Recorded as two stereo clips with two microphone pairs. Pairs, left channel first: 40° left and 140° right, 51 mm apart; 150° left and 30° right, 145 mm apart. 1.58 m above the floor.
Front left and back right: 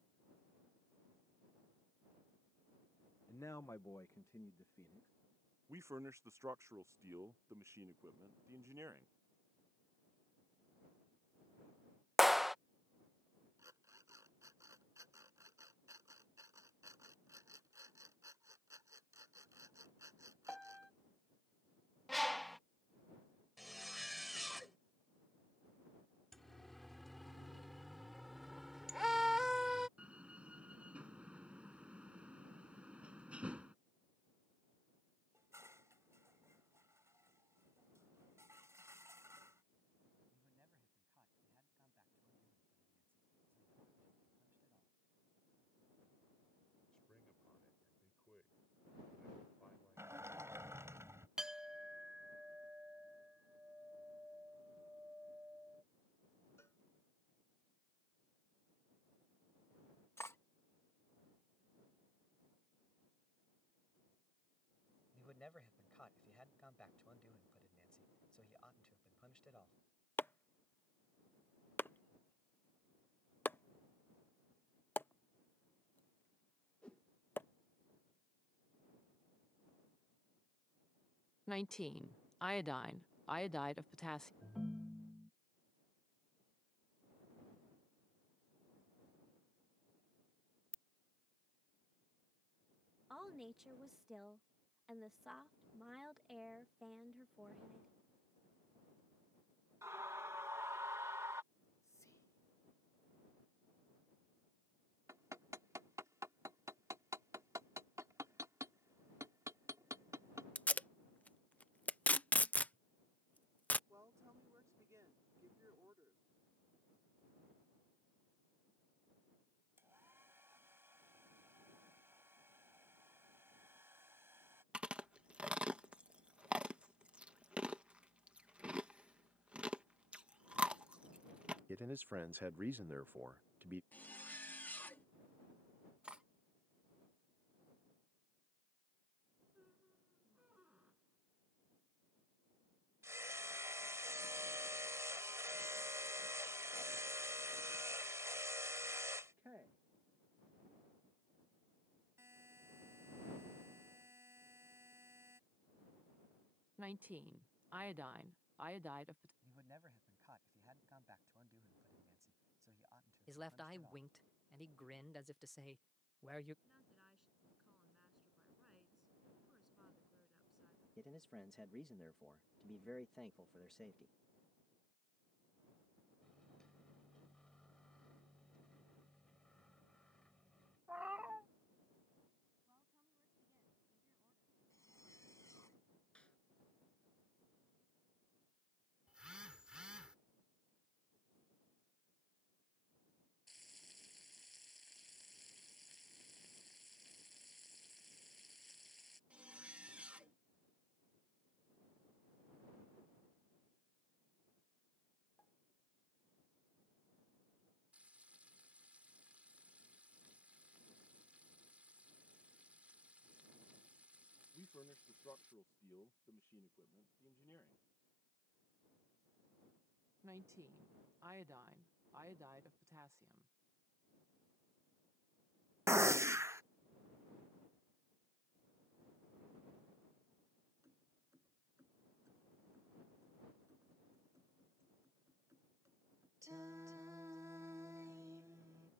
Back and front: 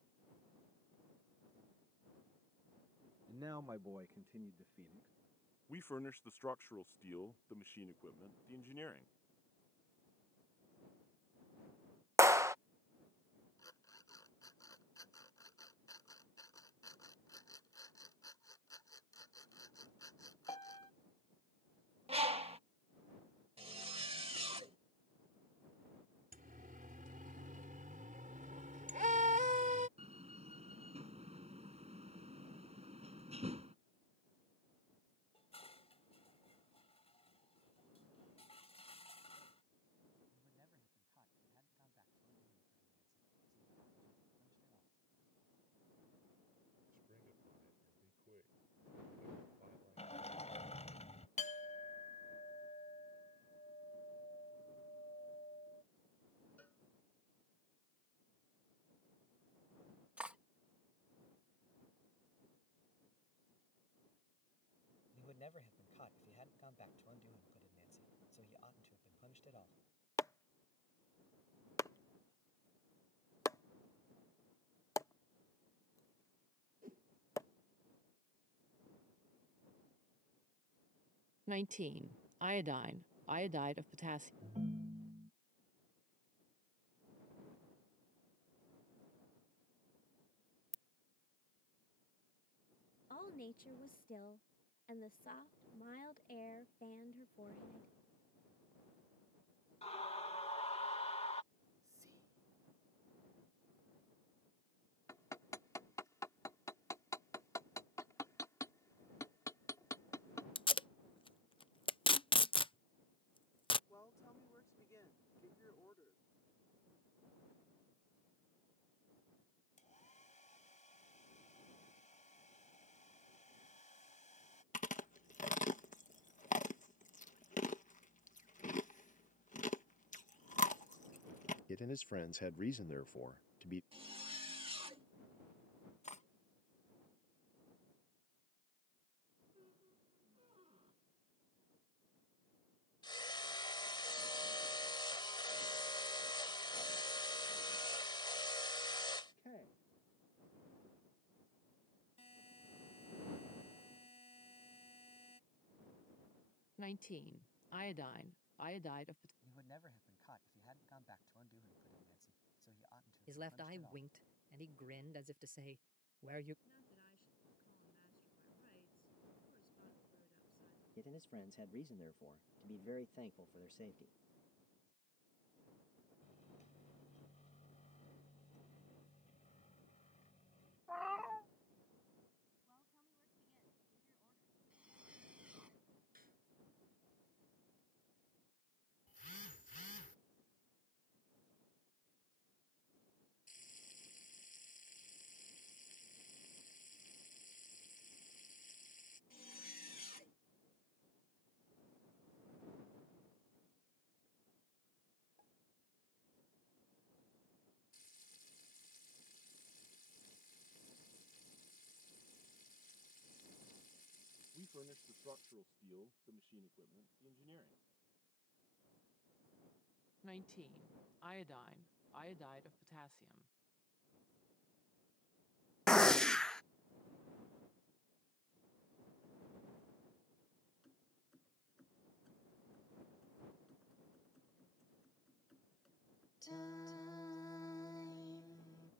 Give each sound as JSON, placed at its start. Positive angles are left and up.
{"t": 3.3, "sound": "a man speaking", "azimuth_deg": 25}
{"t": 5.7, "sound": "a man speaking", "azimuth_deg": -135}
{"t": 12.2, "sound": "a clap", "azimuth_deg": -55}
{"t": 13.6, "sound": "an alarm clock", "azimuth_deg": -145}
{"t": 20.5, "sound": "a piano", "azimuth_deg": 125}
{"t": 22.1, "sound": "a bird", "azimuth_deg": -45}
{"t": 23.6, "sound": "a zipper", "azimuth_deg": -50}
{"t": 26.3, "sound": "a siren", "azimuth_deg": -45}
{"t": 30.0, "sound": "a door slam", "azimuth_deg": -75}
{"t": 35.3, "sound": "dishes clattering", "azimuth_deg": -165}
{"t": 40.3, "sound": "a man speaking", "azimuth_deg": -95}
{"t": 46.9, "sound": "a man speaking", "azimuth_deg": -35}
{"t": 50.0, "sound": "a sliding door", "azimuth_deg": -170}
{"t": 51.4, "sound": "a clink", "azimuth_deg": 145}
{"t": 56.6, "sound": "a cowbell", "azimuth_deg": 70}
{"t": 60.2, "sound": "cutlery clinking", "azimuth_deg": 50}
{"t": 65.1, "sound": "a man speaking", "azimuth_deg": 110}
{"t": 70.2, "sound": "chopping", "azimuth_deg": 80}
{"t": 76.8, "sound": "a whoosh", "azimuth_deg": -25}
{"t": 81.5, "sound": "a woman speaking", "azimuth_deg": -35}
{"t": 84.4, "sound": "a ringtone", "azimuth_deg": -50}
{"t": 90.7, "sound": "a ringtone", "azimuth_deg": 55}
{"t": 93.1, "sound": "a woman speaking", "azimuth_deg": 135}
{"t": 99.8, "sound": "a scream", "azimuth_deg": -165}
{"t": 101.5, "sound": "whispering", "azimuth_deg": 35}
{"t": 105.1, "sound": "hammering", "azimuth_deg": -140}
{"t": 110.5, "sound": "tape being pulled", "azimuth_deg": 95}
{"t": 113.9, "sound": "a woman speaking", "azimuth_deg": -140}
{"t": 119.8, "sound": "a hair dryer", "azimuth_deg": 180}
{"t": 124.7, "sound": "chewing", "azimuth_deg": 155}
{"t": 131.7, "sound": "a man speaking", "azimuth_deg": 170}
{"t": 133.9, "sound": "a zipper", "azimuth_deg": 5}
{"t": 136.0, "sound": "cutlery clinking", "azimuth_deg": 155}
{"t": 139.5, "sound": "a squeak", "azimuth_deg": -75}
{"t": 143.0, "sound": "hammering", "azimuth_deg": -155}
{"t": 149.4, "sound": "a man speaking", "azimuth_deg": 180}
{"t": 152.2, "sound": "a buzzer", "azimuth_deg": -165}
{"t": 156.8, "sound": "a woman speaking", "azimuth_deg": 165}
{"t": 159.4, "sound": "a man speaking", "azimuth_deg": -145}
{"t": 163.3, "sound": "a man speaking", "azimuth_deg": -50}
{"t": 166.7, "sound": "a woman speaking", "azimuth_deg": 135}
{"t": 171.0, "sound": "a man speaking", "azimuth_deg": 120}
{"t": 176.2, "sound": "a microwave", "azimuth_deg": 115}
{"t": 180.9, "sound": "a cat meowing", "azimuth_deg": -115}
{"t": 182.7, "sound": "a woman speaking", "azimuth_deg": -120}
{"t": 184.7, "sound": "a zipper", "azimuth_deg": 50}
{"t": 186.2, "sound": "a snare drum", "azimuth_deg": -30}
{"t": 189.1, "sound": "a phone buzzing", "azimuth_deg": 150}
{"t": 193.5, "sound": "frying", "azimuth_deg": 125}
{"t": 199.3, "sound": "a zipper", "azimuth_deg": 155}
{"t": 205.4, "sound": "a pop", "azimuth_deg": -10}
{"t": 207.9, "sound": "frying", "azimuth_deg": 155}
{"t": 214.5, "sound": "a man speaking", "azimuth_deg": 20}
{"t": 220.2, "sound": "a woman speaking", "azimuth_deg": -125}
{"t": 225.9, "sound": "a gunshot", "azimuth_deg": -125}
{"t": 230.8, "sound": "keys jangling", "azimuth_deg": -120}
{"t": 236.4, "sound": "singing", "azimuth_deg": -145}